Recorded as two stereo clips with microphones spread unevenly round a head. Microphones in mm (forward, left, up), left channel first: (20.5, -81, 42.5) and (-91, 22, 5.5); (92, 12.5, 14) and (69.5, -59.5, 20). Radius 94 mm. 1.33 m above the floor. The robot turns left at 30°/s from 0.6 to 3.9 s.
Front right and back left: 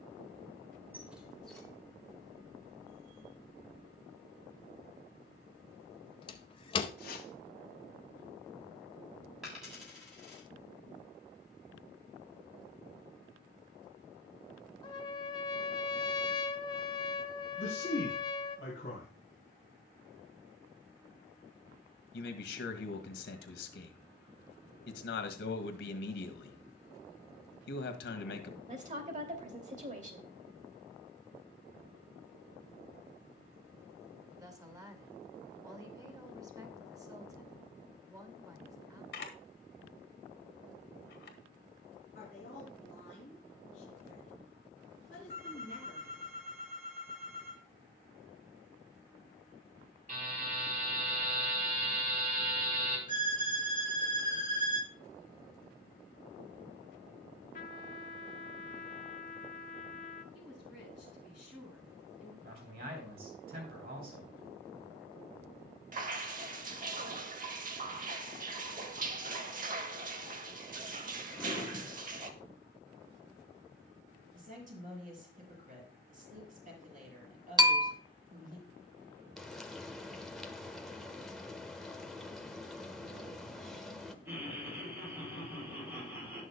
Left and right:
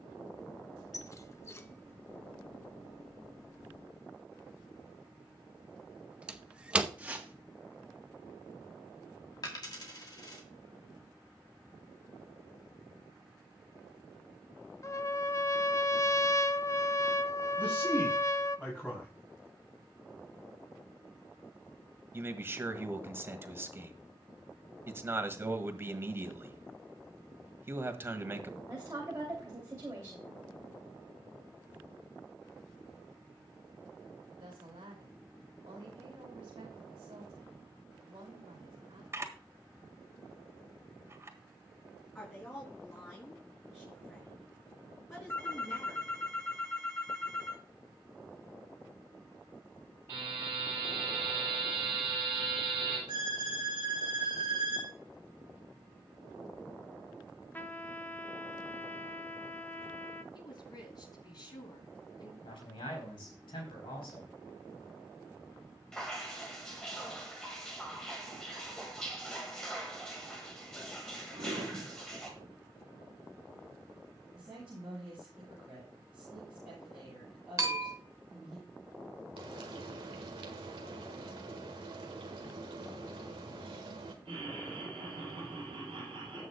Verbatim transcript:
The sea, I cried. You may be sure he will consent to escape. It's not as though it would be immediately. He will have time to make a... Let's talk about the present situation. Thus Aladdin, while he paid all respect to the Sultan, one point up. Are they all blind? she fretted. What is the matter with them? He was rich, to be sure. And not only idle, his temper also. The sanctimonious hypocrite, the sleek speculator, and others whom he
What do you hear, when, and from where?
0.9 s a squeak: 45° left, 0.7 m; by 6.9 s 45° right, 0.7 m
7.0 s a whoosh: 40° right, 1.8 m
9.4 s a dropped coin: 40° left, 2.5 m
14.8 s a trumpet: 30° left, 0.5 m
17.6 s a man speaking: 10° left, 3.5 m
22.1 s a man speaking: 45° right, 1.8 m
28.7 s a woman speaking: straight behind, 2.5 m
34.4 s a woman speaking: 155° right, 2.5 m
39.1 s a camera shutter: 50° right, 1.7 m
42.1 s a woman speaking: 10° left, 4.5 m
45.3 s a phone ringing: 15° left, 4.5 m
50.1 s a buzzer: 175° left, 8.5 m
53.1 s a violin: 160° right, 4.5 m
57.5 s a trumpet: 10° left, 0.8 m
60.3 s a woman speaking: 50° left, 7.5 m
62.4 s a man speaking: 95° left, 3.5 m
65.9 s dripping: 155° left, 1.3 m
71.3 s a drawer: 160° right, 7.5 m
74.3 s a woman speaking: 170° left, 7 m
77.6 s a bell: 170° right, 0.9 m
79.4 s frying: 135° right, 1.3 m
84.2 s laughter: 150° right, 8 m